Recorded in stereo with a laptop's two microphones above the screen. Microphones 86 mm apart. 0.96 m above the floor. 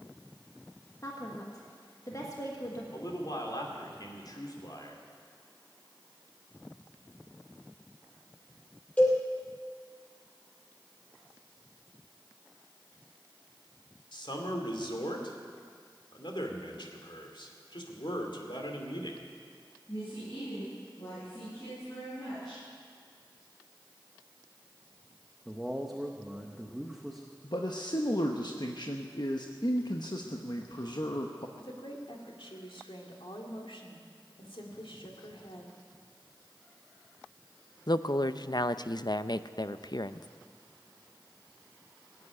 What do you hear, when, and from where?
1.0 s a woman speaking: 40° left (ahead or behind), 1.5 m
2.9 s a man speaking: 50° left (ahead or behind), 3 m
9.0 s a cowbell: 15° left (ahead or behind), 4.5 m
14.1 s a man speaking: 65° left (ahead or behind), 2.5 m
19.9 s a woman speaking: 40° left (ahead or behind), 8 m
25.4 s a man speaking: 5° right (ahead or behind), 0.8 m
27.4 s a man speaking: 55° left (ahead or behind), 1.0 m
31.6 s a woman speaking: 75° left (ahead or behind), 2 m
37.9 s a woman speaking: 55° left (ahead or behind), 0.5 m